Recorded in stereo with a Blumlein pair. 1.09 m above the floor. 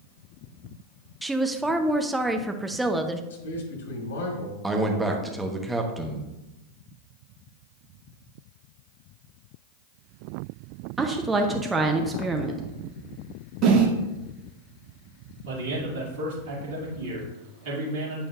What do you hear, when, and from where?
1.2 s a woman speaking: 5° right, 0.7 m
3.3 s a man speaking: 60° left, 2.5 m
4.6 s a man speaking: 10° right, 1.1 m
11.0 s a woman speaking: 10° right, 0.7 m
13.6 s a whoosh: 35° right, 1.3 m
15.4 s a man speaking: 50° right, 2.5 m